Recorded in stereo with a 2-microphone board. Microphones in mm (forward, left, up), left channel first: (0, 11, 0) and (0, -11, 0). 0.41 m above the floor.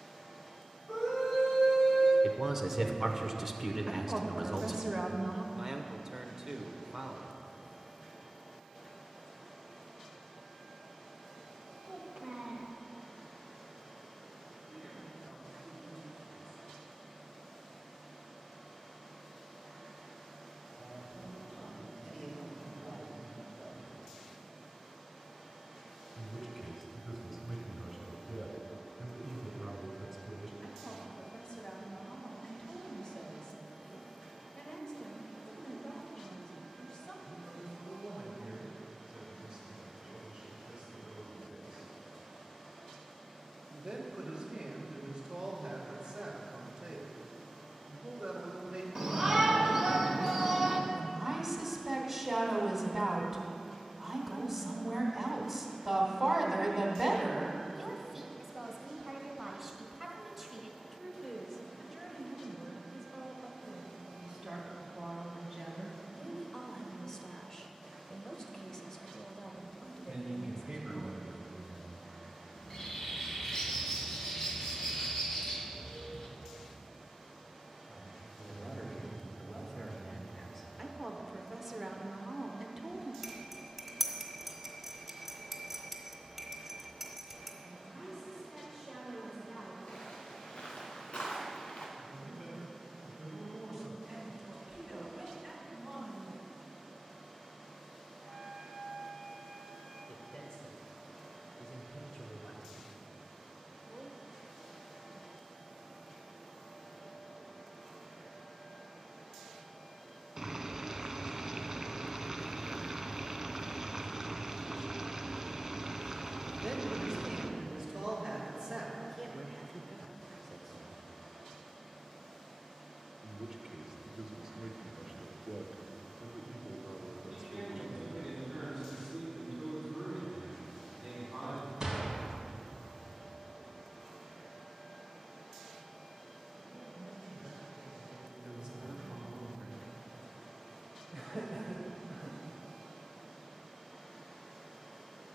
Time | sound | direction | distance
0.9 | a scream | 20° left (ahead or behind) | 2.5 m
2.2 | a man speaking | 20° right (ahead or behind) | 0.9 m
3.9 | a woman speaking | 40° right (ahead or behind) | 1.6 m
5.5 | a man speaking | 30° right (ahead or behind) | 0.9 m
11.8 | a child speaking | 45° right (ahead or behind) | 1.9 m
14.7 | a woman speaking | 20° right (ahead or behind) | 3.5 m
20.7 | a man speaking | 5° left (ahead or behind) | 4 m
26.2 | a man speaking | 5° right (ahead or behind) | 1.8 m
30.6 | a woman speaking | 35° left (ahead or behind) | 1.9 m
37.3 | a man speaking | 45° right (ahead or behind) | 3.5 m
43.7 | a man speaking | 40° right (ahead or behind) | 1.2 m
49.0 | a shout | 25° right (ahead or behind) | 1.2 m
50.9 | a woman speaking | 20° right (ahead or behind) | 1.6 m
57.8 | a woman speaking | 10° right (ahead or behind) | 1.7 m
60.8 | a woman speaking | centre (ahead or behind) | 1.4 m
64.2 | a woman speaking | 30° right (ahead or behind) | 2.5 m
66.1 | a woman speaking | 20° left (ahead or behind) | 1.2 m
70.1 | a man speaking | 40° right (ahead or behind) | 2.5 m
72.5 | a bird | 25° left (ahead or behind) | 2 m
77.9 | a man speaking | 15° left (ahead or behind) | 1.3 m
80.8 | a woman speaking | 15° right (ahead or behind) | 0.9 m
83.2 | cutlery clinking | centre (ahead or behind) | 1.4 m
87.6 | a woman speaking | 10° left (ahead or behind) | 1.6 m
89.9 | footsteps | 65° left (ahead or behind) | 4 m
92.0 | a man speaking | 5° right (ahead or behind) | 3 m
94.1 | a woman speaking | 20° right (ahead or behind) | 3 m
98.2 | a flute | 25° right (ahead or behind) | 3.5 m
100.1 | a man speaking | 45° left (ahead or behind) | 1.2 m
103.9 | a woman speaking | 25° right (ahead or behind) | 1.0 m
110.4 | boiling | 25° right (ahead or behind) | 0.6 m
116.5 | a man speaking | 30° right (ahead or behind) | 2 m
119.0 | a man speaking | centre (ahead or behind) | 0.8 m
123.2 | a man speaking | 35° right (ahead or behind) | 1.0 m
127.3 | a man speaking | 35° right (ahead or behind) | 3.5 m
131.8 | a gunshot | 30° right (ahead or behind) | 3 m
136.6 | a man speaking | 45° right (ahead or behind) | 3 m
138.4 | a man speaking | 45° right (ahead or behind) | 2 m
141.1 | laughter | 5° left (ahead or behind) | 1.4 m